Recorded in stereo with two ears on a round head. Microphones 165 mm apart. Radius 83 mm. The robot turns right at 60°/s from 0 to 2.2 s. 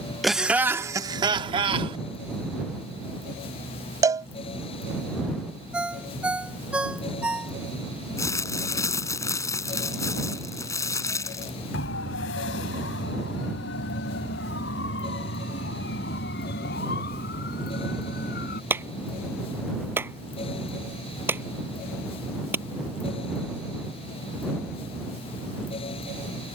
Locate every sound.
0.2 s laughter: centre (ahead or behind); by 2.0 s 25° right (ahead or behind)
4.0 s a cowbell: 20° right (ahead or behind)
5.7 s a ringtone: 5° right (ahead or behind)
8.2 s crumpling: 15° left (ahead or behind)
11.7 s a siren: 70° left (ahead or behind); by 18.6 s 50° left (ahead or behind)
18.7 s a clap: 15° right (ahead or behind)